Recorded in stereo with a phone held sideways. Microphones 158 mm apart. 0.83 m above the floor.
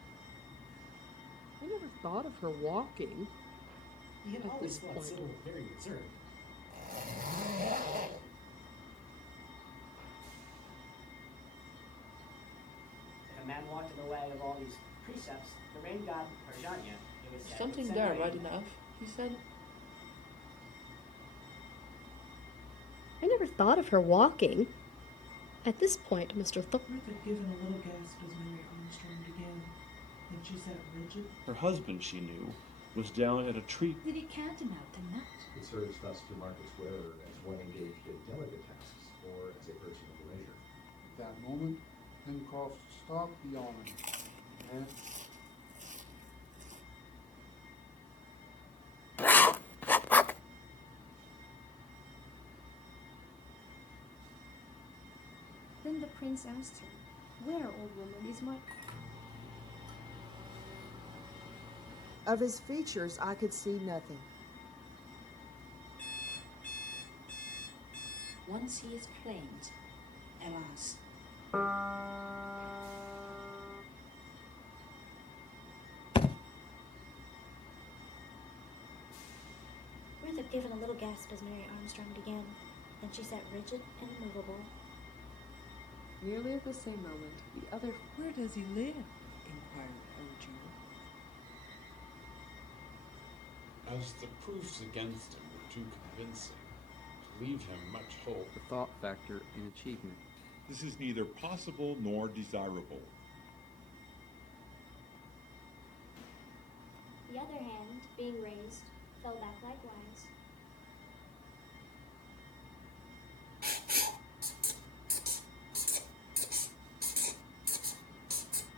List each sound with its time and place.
1.6 s a woman speaking: 35° right (ahead or behind), 0.7 m
4.2 s a man speaking: 70° left (ahead or behind), 3.5 m
6.7 s a zipper: 75° right (ahead or behind), 4.5 m
13.3 s a man speaking: 5° left (ahead or behind), 6 m
17.4 s a woman speaking: 55° right (ahead or behind), 1.8 m
23.2 s a woman speaking: 50° left (ahead or behind), 0.6 m
26.9 s a woman speaking: 60° left (ahead or behind), 7 m
31.5 s a man speaking: 50° right (ahead or behind), 1.1 m
34.0 s a woman speaking: 60° right (ahead or behind), 1.8 m
35.5 s a man speaking: 25° left (ahead or behind), 7.5 m
41.0 s a man speaking: 40° left (ahead or behind), 4.5 m
43.9 s chewing: 55° right (ahead or behind), 1.0 m
49.2 s writing: 10° left (ahead or behind), 0.6 m
55.8 s a woman speaking: 20° left (ahead or behind), 1.6 m
58.7 s a microwave: 30° right (ahead or behind), 5 m
62.3 s a woman speaking: 25° right (ahead or behind), 0.7 m
66.0 s an alarm clock: 10° left (ahead or behind), 9.5 m
68.5 s a woman speaking: 60° right (ahead or behind), 2 m
71.5 s a piano: 5° right (ahead or behind), 0.7 m
76.2 s a thud: 35° left (ahead or behind), 0.8 m
80.2 s a woman speaking: 50° left (ahead or behind), 3.5 m
86.2 s a woman speaking: 25° left (ahead or behind), 1.6 m
88.2 s a woman speaking: 60° left (ahead or behind), 1.1 m
93.9 s a man speaking: 45° right (ahead or behind), 3 m
98.5 s a man speaking: 10° left (ahead or behind), 0.6 m
100.7 s a man speaking: 55° right (ahead or behind), 1.0 m
107.3 s a woman speaking: 50° left (ahead or behind), 2.5 m
113.6 s writing: 80° right, 2 m